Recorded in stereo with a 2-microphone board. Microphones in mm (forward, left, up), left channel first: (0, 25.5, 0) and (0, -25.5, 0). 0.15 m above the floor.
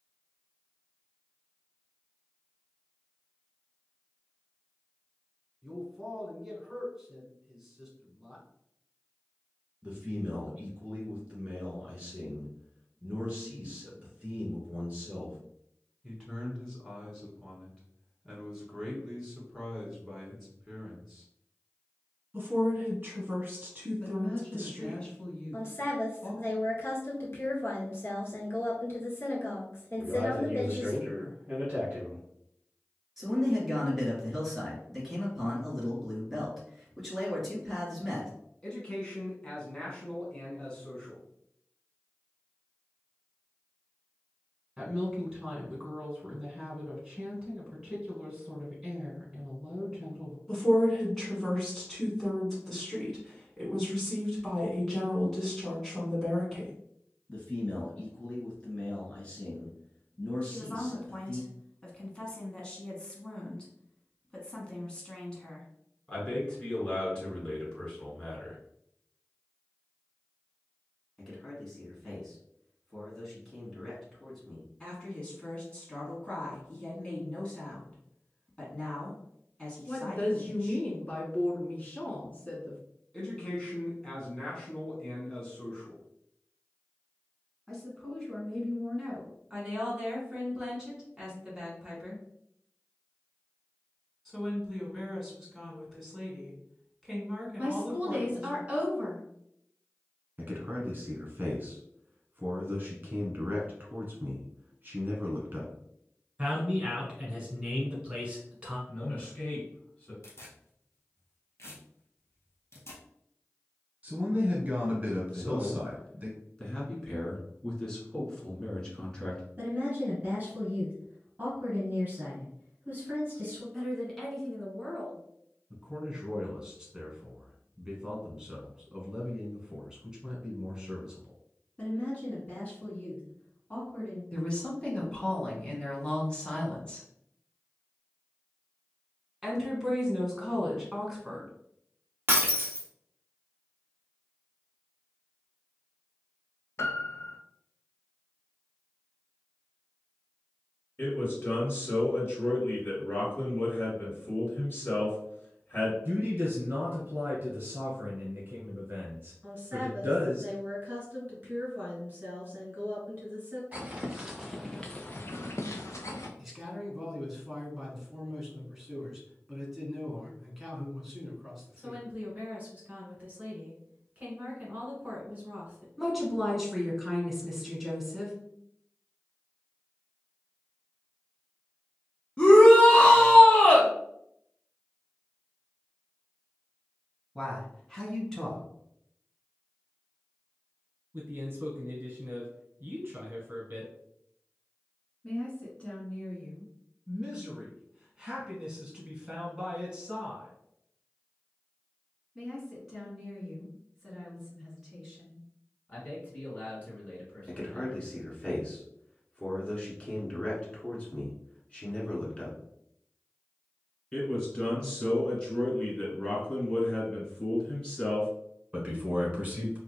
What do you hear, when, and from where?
5.6 s a man speaking: 5° right (ahead or behind), 1.2 m
9.8 s a man speaking: 25° right (ahead or behind), 1.8 m
16.0 s a man speaking: 5° left (ahead or behind), 1.2 m
22.3 s a woman speaking: 35° right (ahead or behind), 1.3 m
24.0 s a woman speaking: 20° left (ahead or behind), 1.2 m
25.5 s a woman speaking: 55° left (ahead or behind), 1.7 m
30.0 s a man speaking: 25° right (ahead or behind), 1.6 m
33.2 s a man speaking: 5° right (ahead or behind), 1.8 m
38.6 s a man speaking: 15° left (ahead or behind), 1.1 m
44.8 s a woman speaking: 10° right (ahead or behind), 1.2 m
50.5 s a woman speaking: 5° left (ahead or behind), 1.2 m
57.3 s a man speaking: 20° left (ahead or behind), 1.9 m
60.4 s a woman speaking: 20° left (ahead or behind), 1.0 m
66.1 s a man speaking: 15° left (ahead or behind), 1.7 m
71.2 s a man speaking: centre (ahead or behind), 1.7 m
74.8 s a woman speaking: 20° left (ahead or behind), 1.6 m
79.9 s a woman speaking: 30° left (ahead or behind), 1.3 m
83.1 s a man speaking: 15° left (ahead or behind), 1.2 m
87.7 s a woman speaking: 5° left (ahead or behind), 1.4 m
89.5 s a woman speaking: 10° right (ahead or behind), 1.6 m
94.2 s a woman speaking: 5° left (ahead or behind), 1.5 m
97.6 s a woman speaking: 25° right (ahead or behind), 1.5 m
100.4 s a man speaking: 40° right (ahead or behind), 1.3 m
106.4 s a man speaking: 20° right (ahead or behind), 1.1 m
108.9 s a man speaking: 30° left (ahead or behind), 1.8 m
110.2 s tearing paper: 60° left (ahead or behind), 1.5 m
114.0 s a man speaking: 25° right (ahead or behind), 1.2 m
115.3 s a man speaking: 15° left (ahead or behind), 1.4 m
119.6 s a woman speaking: 40° right (ahead or behind), 1.6 m
123.7 s a woman speaking: 5° left (ahead or behind), 1.2 m
125.7 s a man speaking: 15° right (ahead or behind), 1.2 m
131.8 s a woman speaking: 30° left (ahead or behind), 1.8 m
134.3 s a woman speaking: 20° left (ahead or behind), 1.2 m
139.4 s a woman speaking: centre (ahead or behind), 1.3 m
142.3 s breaking glass: 50° right (ahead or behind), 1.0 m
146.8 s a piano: 65° left (ahead or behind), 0.6 m
151.0 s a man speaking: 45° left (ahead or behind), 1.9 m
156.1 s a man speaking: 40° right (ahead or behind), 1.3 m
159.4 s a woman speaking: 40° right (ahead or behind), 2 m
163.7 s footsteps: 30° right (ahead or behind), 1.2 m; by 166.3 s 85° left, 1.2 m
166.4 s a man speaking: 5° right (ahead or behind), 1.2 m
171.8 s a woman speaking: 30° right (ahead or behind), 1.6 m
176.0 s a woman speaking: centre (ahead or behind), 1.3 m
182.4 s a shout: 20° left (ahead or behind), 1.1 m
187.3 s a man speaking: 10° left (ahead or behind), 1.1 m
191.1 s a man speaking: 35° right (ahead or behind), 1.3 m
195.2 s a woman speaking: 25° left (ahead or behind), 1.4 m
197.1 s a man speaking: 15° right (ahead or behind), 1.5 m
202.3 s a woman speaking: 10° right (ahead or behind), 1.8 m
205.9 s a man speaking: 35° left (ahead or behind), 1.8 m
207.5 s a man speaking: 25° left (ahead or behind), 1.4 m
214.1 s a man speaking: 25° left (ahead or behind), 1.8 m
218.7 s a man speaking: 30° right (ahead or behind), 1.4 m